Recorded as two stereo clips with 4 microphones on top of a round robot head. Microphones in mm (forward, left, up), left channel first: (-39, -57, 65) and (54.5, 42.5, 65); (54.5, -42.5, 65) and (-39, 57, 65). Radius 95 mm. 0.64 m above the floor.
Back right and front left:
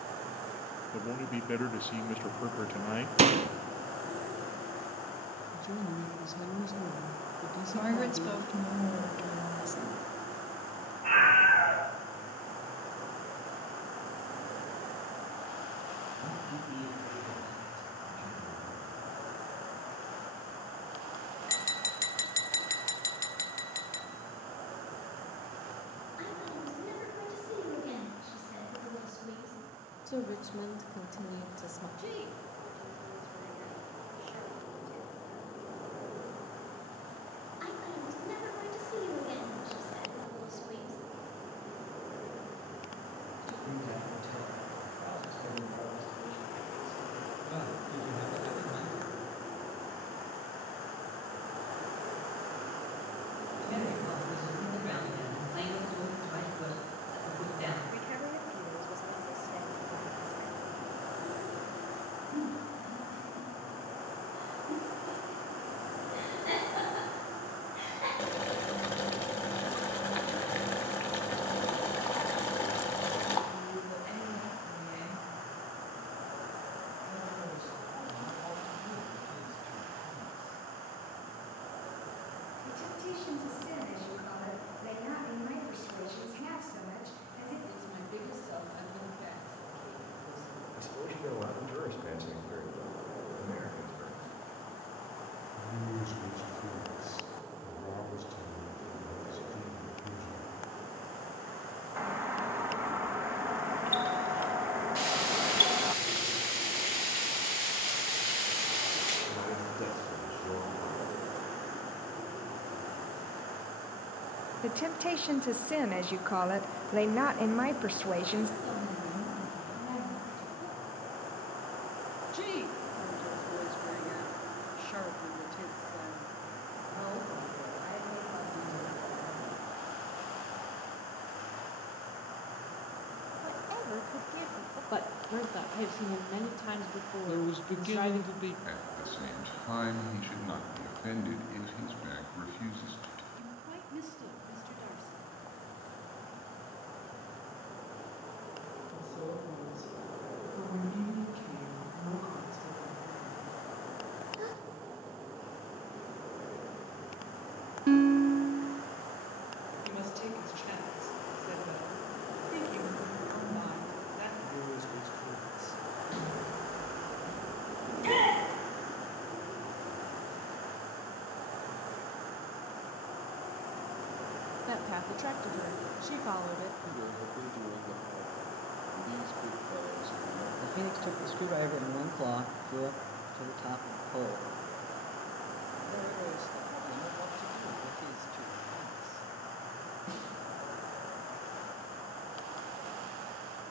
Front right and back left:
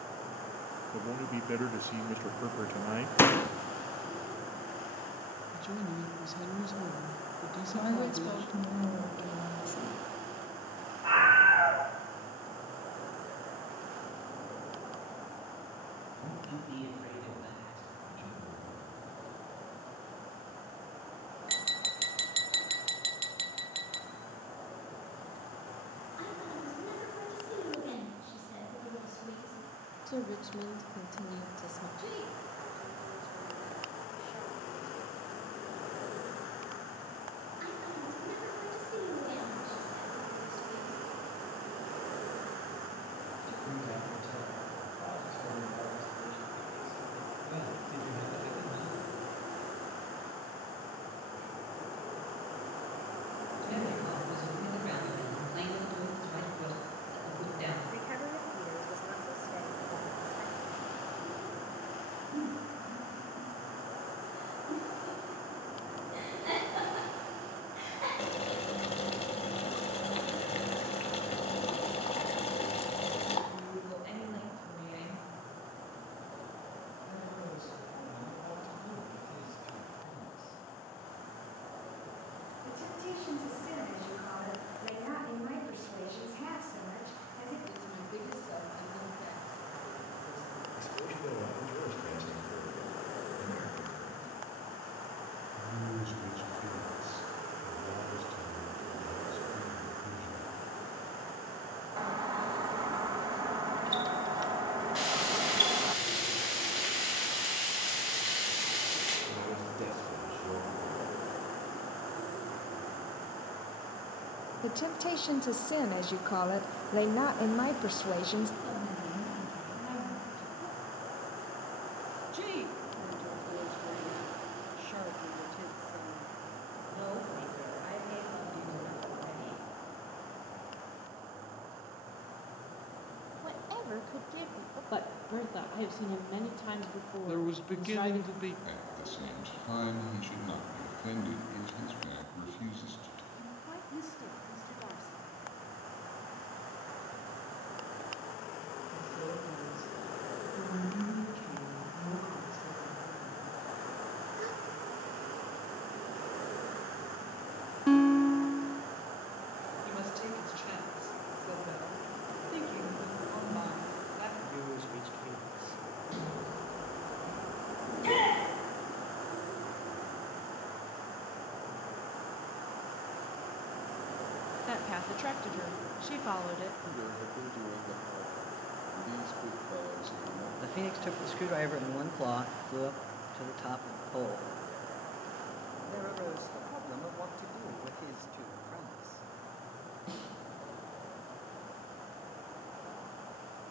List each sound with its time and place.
0.9 s a man speaking: 165° left, 0.6 m
3.2 s a door slam: 25° left, 0.5 m
5.5 s a woman speaking: 140° right, 0.9 m
7.7 s a woman speaking: 50° right, 1.2 m
11.0 s a scream: 75° left, 2.5 m
16.2 s a man speaking: 90° left, 9.5 m
21.5 s tapping: 165° left, 1.1 m
26.2 s a woman speaking: 30° left, 6.5 m
30.1 s a woman speaking: 80° right, 1.0 m
32.0 s a woman speaking: 80° left, 2.5 m
37.6 s a woman speaking: 140° left, 3 m
43.4 s a man speaking: 25° left, 6 m
47.5 s a man speaking: 145° left, 4 m
53.6 s a man speaking: 125° left, 6.5 m
57.9 s a woman speaking: 65° left, 1.6 m
62.3 s a giggle: 95° left, 8 m
68.2 s boiling: 65° right, 1.5 m
73.5 s a woman speaking: 45° left, 8 m
77.0 s a man speaking: 35° right, 4.5 m
82.6 s a woman speaking: 60° left, 7 m
87.7 s a woman speaking: 15° left, 4 m
90.7 s a man speaking: 25° right, 2.5 m
95.6 s a man speaking: 160° left, 2.5 m
102.0 s a doorbell: 105° left, 1.1 m
105.0 s frying: 45° left, 7 m
109.3 s a man speaking: 160° left, 1.7 m
114.6 s a woman speaking: 25° right, 0.7 m
118.6 s a woman speaking: 35° left, 8 m
122.3 s a woman speaking: 140° left, 1.3 m
126.9 s a woman speaking: 110° left, 2 m
133.4 s a woman speaking: 95° left, 0.8 m
134.9 s a woman speaking: 85° right, 0.9 m
137.3 s a man speaking: 130° right, 0.8 m
138.7 s a man speaking: 60° right, 1.7 m
143.3 s a woman speaking: 20° left, 1.5 m
148.9 s a woman speaking: 5° left, 4.5 m
154.4 s a gasp: 105° left, 0.6 m
157.9 s a guitar: 40° left, 0.7 m
159.8 s a woman speaking: 85° left, 2.5 m
164.4 s a man speaking: 160° right, 1.1 m
166.1 s a sliding door: 100° left, 8.5 m
167.9 s a shout: 5° left, 5.5 m
174.7 s a woman speaking: 30° left, 0.9 m
176.8 s a man speaking: 85° left, 1.0 m
180.6 s a man speaking: 45° left, 0.8 m
185.9 s a man speaking: 65° left, 1.0 m
190.1 s a snare drum: 80° left, 3.5 m